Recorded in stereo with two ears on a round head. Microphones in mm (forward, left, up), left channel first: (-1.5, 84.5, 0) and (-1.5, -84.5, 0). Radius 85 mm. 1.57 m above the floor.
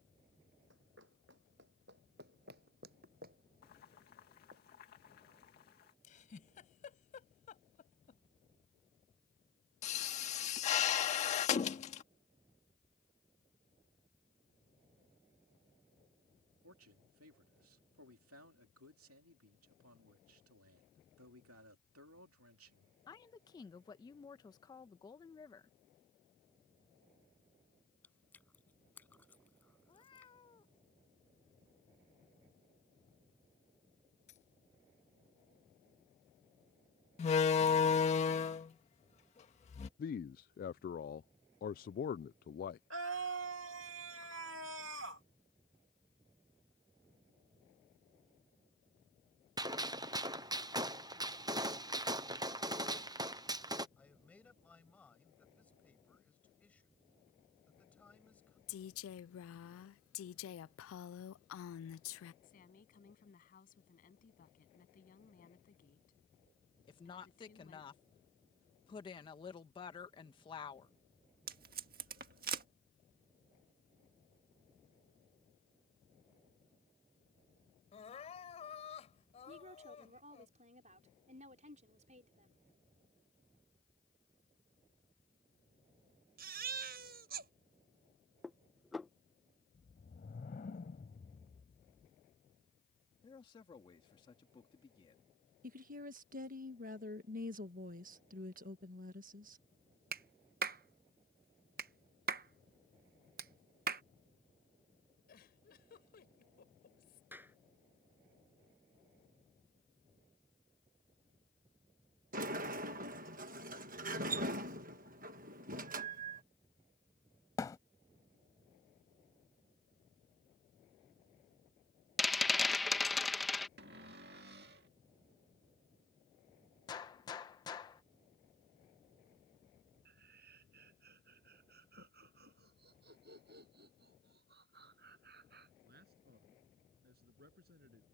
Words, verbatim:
Fortune favored us, for we found a good sandy beach upon which to land, though we got a thorough drenching. I am the king of what you mortals call the Golden River. These, after all, are subordinate to like. D J Ra, D J Apollo on the track. Sammy coming from the house with an empty bucket met the young man at the gate. If not thick enough, put in a little butter and flour. Negro children were always playing about, and no attention was paid to them. There are several ways for such a book to begin. He could hear a steady, rather nasal voice through its open lattices. Representative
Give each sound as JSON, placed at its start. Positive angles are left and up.
{"t": 0.7, "sound": "running footsteps", "side_deg": -70}
{"t": 3.6, "sound": "boiling", "side_deg": 55}
{"t": 6.0, "sound": "a giggle", "side_deg": 40}
{"t": 9.8, "sound": "a pop", "side_deg": 35}
{"t": 16.6, "sound": "a man speaking", "side_deg": -85}
{"t": 23.1, "sound": "a woman speaking", "side_deg": 20}
{"t": 28.0, "sound": "chewing", "side_deg": 10}
{"t": 29.8, "sound": "a cat meowing", "side_deg": 25}
{"t": 34.3, "sound": "a dropped coin", "side_deg": 40}
{"t": 37.2, "sound": "a door slam", "side_deg": 35}
{"t": 40.0, "sound": "a man speaking", "side_deg": 50}
{"t": 42.9, "sound": "a scream", "side_deg": -75}
{"t": 49.6, "sound": "a gunshot", "side_deg": -20}
{"t": 54.0, "sound": "a man speaking", "side_deg": 5}
{"t": 58.7, "sound": "a woman speaking", "side_deg": 80}
{"t": 62.4, "sound": "a woman speaking", "side_deg": 45}
{"t": 66.9, "sound": "a woman speaking", "side_deg": 25}
{"t": 71.5, "sound": "tape being pulled", "side_deg": -50}
{"t": 77.9, "sound": "crying", "side_deg": 35}
{"t": 79.5, "sound": "a woman speaking", "side_deg": -40}
{"t": 86.4, "sound": "a baby crying", "side_deg": -55}
{"t": 88.4, "sound": "dishes clattering", "side_deg": 0}
{"t": 89.7, "sound": "a whoosh", "side_deg": 45}
{"t": 93.2, "sound": "a man speaking", "side_deg": 25}
{"t": 95.6, "sound": "a woman speaking", "side_deg": -45}
{"t": 100.1, "sound": "a clap", "side_deg": -50}
{"t": 105.3, "sound": "a giggle", "side_deg": 50}
{"t": 107.3, "sound": "a clap", "side_deg": -10}
{"t": 112.3, "sound": "a sliding door", "side_deg": -45}
{"t": 117.6, "sound": "a thud", "side_deg": 20}
{"t": 122.2, "sound": "a rattle", "side_deg": 0}
{"t": 123.8, "sound": "a cupboard door", "side_deg": -55}
{"t": 126.9, "sound": "a gunshot", "side_deg": 20}
{"t": 130.1, "sound": "laughter", "side_deg": -55}
{"t": 135.8, "sound": "a man speaking", "side_deg": -55}